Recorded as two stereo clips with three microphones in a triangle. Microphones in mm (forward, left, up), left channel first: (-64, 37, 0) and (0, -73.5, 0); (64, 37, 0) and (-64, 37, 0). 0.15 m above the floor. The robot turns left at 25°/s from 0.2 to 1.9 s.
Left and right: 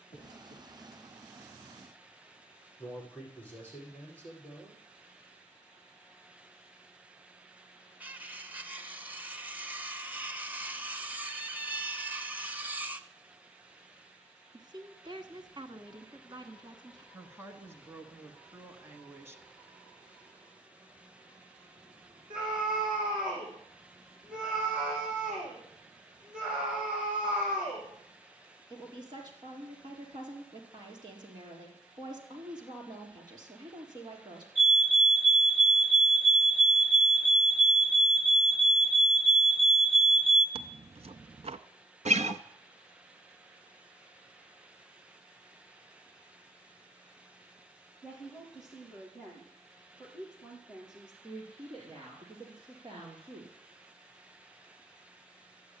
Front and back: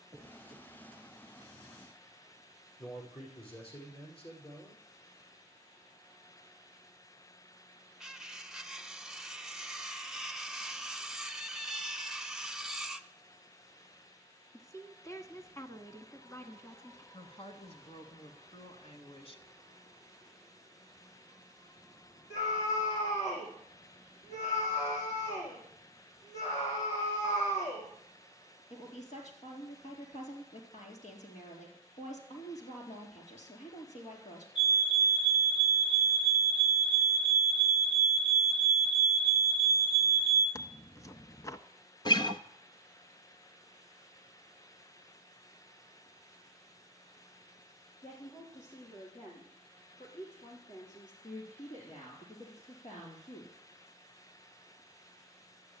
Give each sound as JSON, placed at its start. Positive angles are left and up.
{"t": 0.1, "sound": "a dropped coin", "azimuth_deg": 105, "distance_m": 5.0}
{"t": 2.8, "sound": "a man speaking", "azimuth_deg": 45, "distance_m": 6.5}
{"t": 8.0, "sound": "cutlery clinking", "azimuth_deg": -105, "distance_m": 0.8}
{"t": 14.5, "sound": "a woman speaking", "azimuth_deg": -45, "distance_m": 1.3}
{"t": 17.1, "sound": "a woman speaking", "azimuth_deg": 5, "distance_m": 1.8}
{"t": 22.3, "sound": "a scream", "azimuth_deg": 20, "distance_m": 10.0}
{"t": 28.7, "sound": "a woman speaking", "azimuth_deg": -10, "distance_m": 4.0}
{"t": 34.5, "sound": "a fire alarm", "azimuth_deg": 35, "distance_m": 4.5}
{"t": 40.5, "sound": "tearing paper", "azimuth_deg": -55, "distance_m": 0.6}
{"t": 42.0, "sound": "a guitar", "azimuth_deg": -50, "distance_m": 0.7}
{"t": 48.0, "sound": "a woman speaking", "azimuth_deg": 25, "distance_m": 8.0}
{"t": 51.2, "sound": "a woman speaking", "azimuth_deg": -10, "distance_m": 3.5}